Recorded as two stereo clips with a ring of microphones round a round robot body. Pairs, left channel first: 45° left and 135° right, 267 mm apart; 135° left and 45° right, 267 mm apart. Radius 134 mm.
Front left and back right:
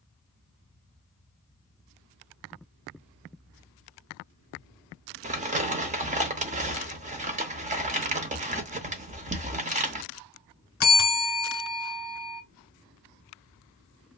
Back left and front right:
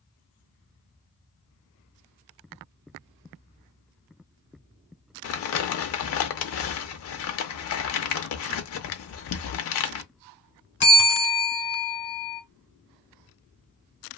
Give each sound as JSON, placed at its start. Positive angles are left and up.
{"t": 5.2, "sound": "crumpling", "azimuth_deg": 165, "distance_m": 0.6}
{"t": 10.8, "sound": "a bell", "azimuth_deg": 85, "distance_m": 1.3}